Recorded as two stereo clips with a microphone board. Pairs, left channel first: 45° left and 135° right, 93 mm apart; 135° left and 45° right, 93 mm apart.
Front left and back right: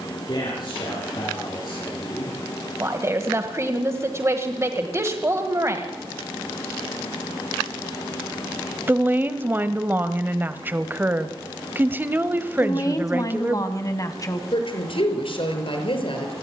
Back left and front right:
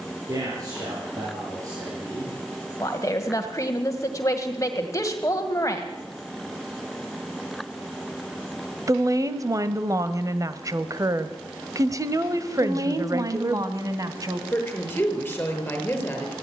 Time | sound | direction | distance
0.3 | a man speaking | 10° left | 6.5 m
2.8 | a woman speaking | 175° left | 1.9 m
8.9 | a woman speaking | 75° right | 1.3 m
12.6 | a woman speaking | straight ahead | 2.5 m
14.5 | a woman speaking | 65° left | 5.5 m